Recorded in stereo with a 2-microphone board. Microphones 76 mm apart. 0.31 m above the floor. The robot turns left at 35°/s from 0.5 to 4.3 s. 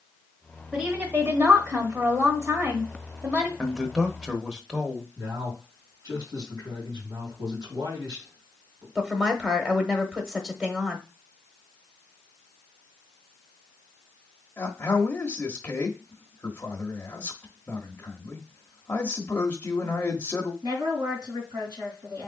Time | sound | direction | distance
0.7 | a woman speaking | 30° right | 1.2 m
3.6 | a man speaking | 5° right (ahead or behind) | 0.9 m
5.2 | a man speaking | 60° right (ahead or behind) | 3 m
8.9 | a woman speaking | 10° right (ahead or behind) | 1.2 m
14.6 | a man speaking | 25° left (ahead or behind) | 0.9 m
20.6 | a woman speaking | 65° right (ahead or behind) | 3 m